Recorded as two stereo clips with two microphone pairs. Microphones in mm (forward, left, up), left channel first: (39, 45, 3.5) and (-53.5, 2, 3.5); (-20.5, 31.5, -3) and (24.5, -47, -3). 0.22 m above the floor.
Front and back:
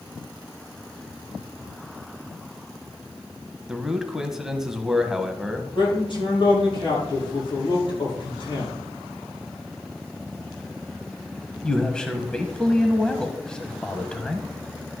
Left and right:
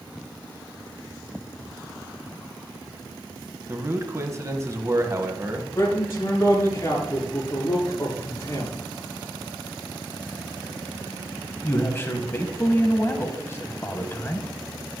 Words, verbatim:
The rude coincidences were, however, Breton turned on the captive with a look of contempt. You have served faithfully and well, said Father Time.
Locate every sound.
3.7 s a man speaking: 70° right, 1.2 m
5.8 s a man speaking: 60° left, 6.5 m
11.6 s a man speaking: 100° left, 1.1 m